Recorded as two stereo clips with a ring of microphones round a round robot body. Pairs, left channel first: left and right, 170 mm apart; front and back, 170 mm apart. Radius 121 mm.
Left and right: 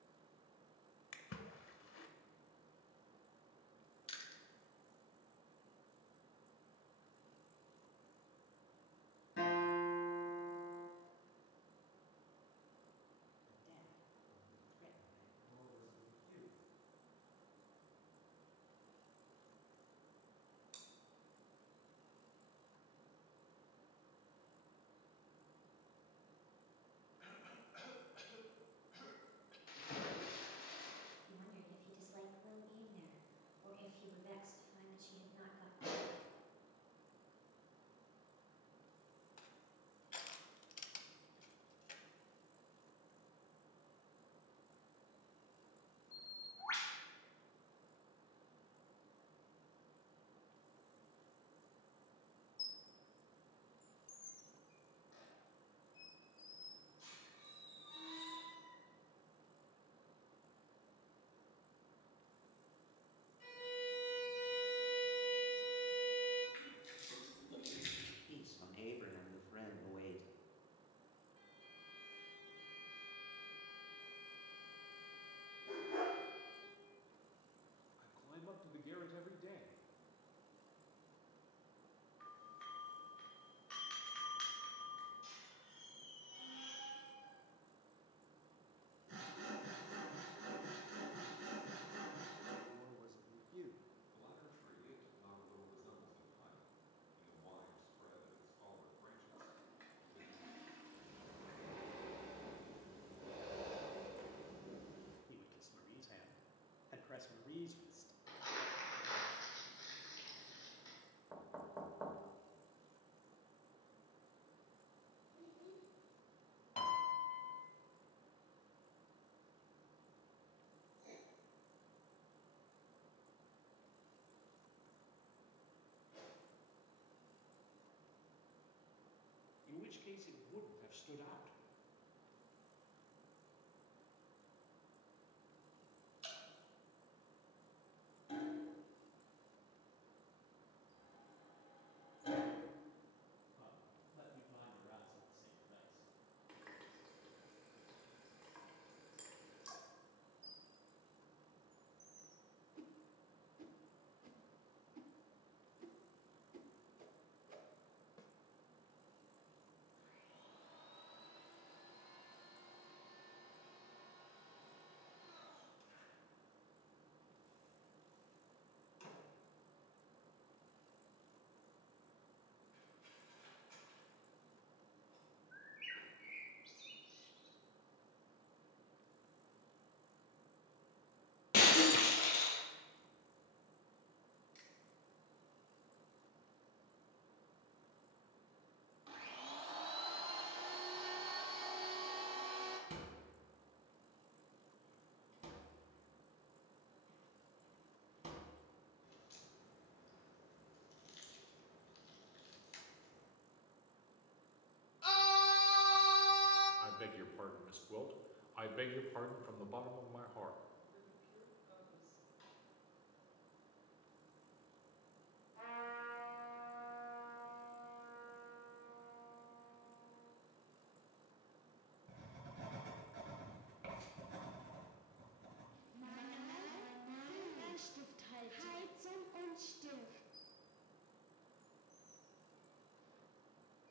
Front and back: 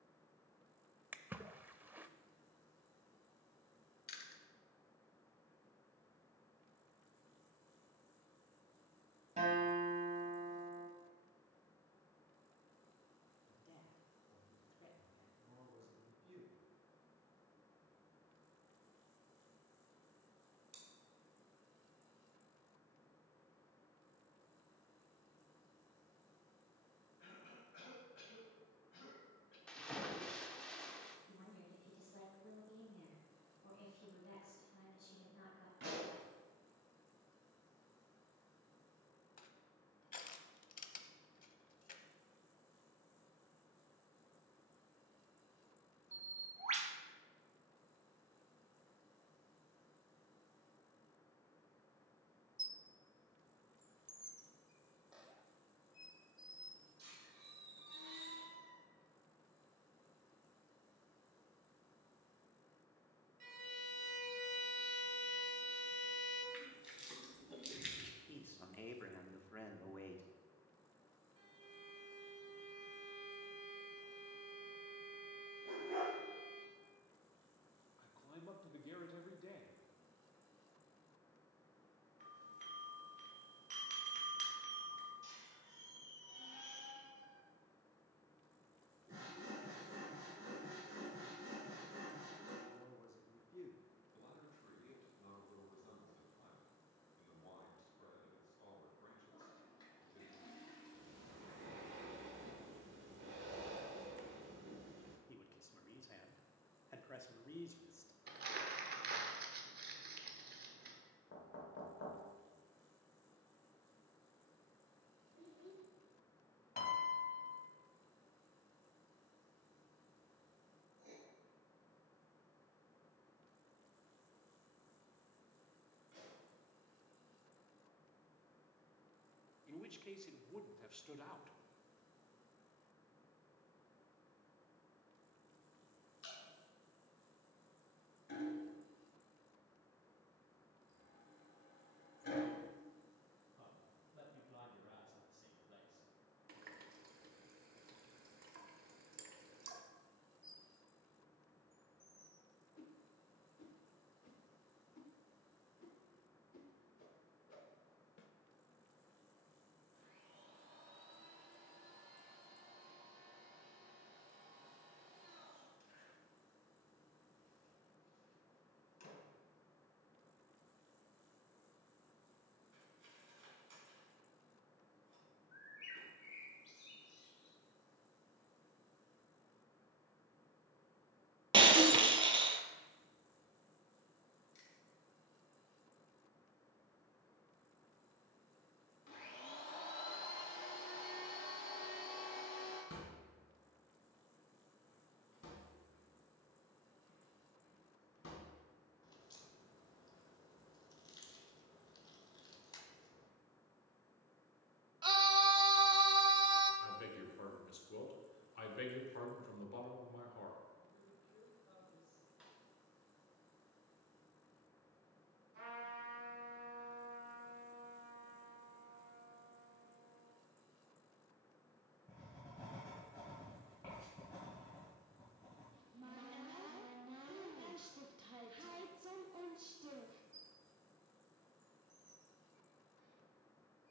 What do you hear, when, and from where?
1.1 s a splash: 100° left, 0.6 m
4.1 s chewing: 30° left, 1.1 m
9.4 s a guitar: 130° left, 2.5 m
13.5 s a woman speaking: 50° left, 1.3 m
15.4 s a man speaking: 125° left, 3 m
20.7 s chewing: 125° right, 1.0 m
27.2 s a cough: 15° left, 3 m
29.7 s a splash: 85° left, 1.2 m
31.3 s a woman speaking: 50° right, 3 m
35.8 s a pop: 165° left, 4.5 m
39.4 s crushing: 45° left, 0.8 m
46.1 s a bird: 160° left, 0.7 m
52.6 s a squeak: 95° left, 1.3 m
57.0 s a squeak: 155° left, 3.5 m
63.4 s a violin: 150° left, 3 m
66.5 s crushing: 95° left, 3 m
68.3 s a man speaking: 70° left, 1.1 m
71.4 s a violin: 135° right, 1.0 m
75.7 s a dog barking: 140° left, 4 m
78.0 s a man speaking: 40° left, 0.8 m
82.2 s a doorbell: 170° left, 1.3 m
85.2 s a squeak: 110° left, 4 m
89.1 s sawing: 100° right, 1.9 m
92.7 s a man speaking: 55° right, 0.7 m
94.1 s a man speaking: 40° left, 4 m
99.3 s a toilet flushing: 30° right, 1.4 m
100.9 s breathing: 165° right, 1.1 m
105.3 s a man speaking: 50° left, 0.9 m
108.3 s crumpling: 160° left, 1.2 m
111.3 s knocking: 10° right, 1.8 m
115.3 s a child speaking: 145° right, 1.4 m
116.8 s a piano: 40° left, 1.7 m
121.0 s writing: 135° right, 1.6 m
126.1 s a pop: 175° left, 4 m
129.7 s a man speaking: 85° left, 1.0 m
136.2 s dripping: 40° right, 2.5 m
138.3 s hammering: 30° left, 1.2 m
143.5 s a man speaking: 170° left, 4 m
146.5 s a running tap: 175° right, 0.8 m
150.4 s a squeak: 115° right, 1.6 m
152.8 s a whoosh: 50° right, 0.9 m
158.2 s a snare drum: 20° left, 0.7 m
159.9 s a blender: 140° left, 2 m
165.8 s a zipper: 40° left, 3 m
172.7 s cutlery clinking: 175° right, 3.5 m
175.5 s a bird: 5° left, 1.5 m
181.5 s breaking glass: 125° left, 0.7 m
184.6 s chewing: 10° left, 2 m
189.1 s a blender: 40° right, 1.3 m
192.9 s a thud: 40° right, 2.0 m
199.0 s a crack: 65° left, 1.5 m
205.0 s a scream: 130° left, 0.8 m
206.8 s a man speaking: 10° right, 1.4 m
210.8 s a woman speaking: 70° right, 2.5 m
212.4 s a snare drum: 95° left, 2.5 m
215.5 s a trumpet: 155° left, 3.5 m
222.1 s writing: 80° right, 2.5 m
225.7 s a cupboard door: 120° right, 0.5 m
230.3 s a squeak: 170° left, 3 m